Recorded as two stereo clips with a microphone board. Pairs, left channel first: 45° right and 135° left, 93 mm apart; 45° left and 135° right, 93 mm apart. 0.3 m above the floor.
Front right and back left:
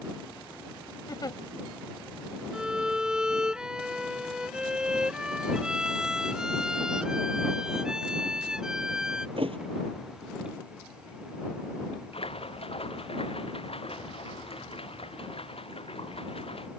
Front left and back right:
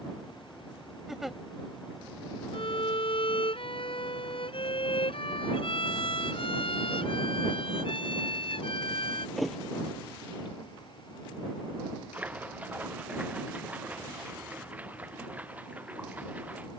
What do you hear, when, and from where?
1.1 s a giggle: 50° right
2.5 s a violin: 50° left
9.4 s a thud: 135° left
12.1 s a splash: 60° right